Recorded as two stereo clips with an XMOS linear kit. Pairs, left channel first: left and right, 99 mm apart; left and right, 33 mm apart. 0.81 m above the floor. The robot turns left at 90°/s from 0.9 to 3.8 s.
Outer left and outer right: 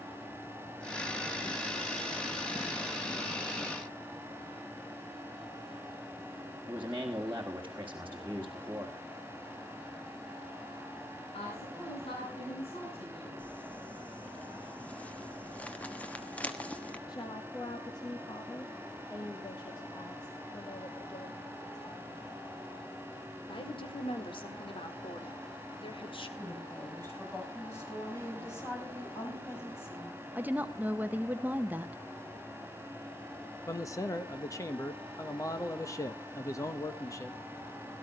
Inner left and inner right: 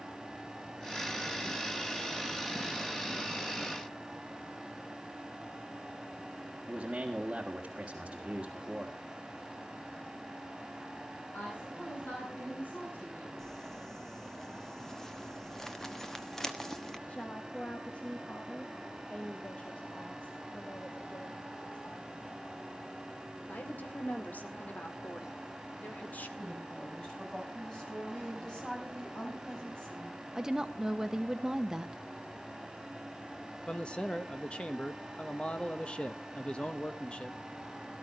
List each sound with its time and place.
6.7 s a man speaking: 20° right (ahead or behind), 1.8 m
11.3 s a woman speaking: 70° left (ahead or behind), 10 m
13.4 s crumpling: 15° left (ahead or behind), 1.2 m
17.1 s a woman speaking: 40° left (ahead or behind), 1.7 m
23.5 s a woman speaking: 60° left (ahead or behind), 1.9 m
26.4 s a woman speaking: 25° left (ahead or behind), 6.5 m
30.4 s a woman speaking: 15° right (ahead or behind), 0.9 m
33.7 s a man speaking: 30° left (ahead or behind), 0.9 m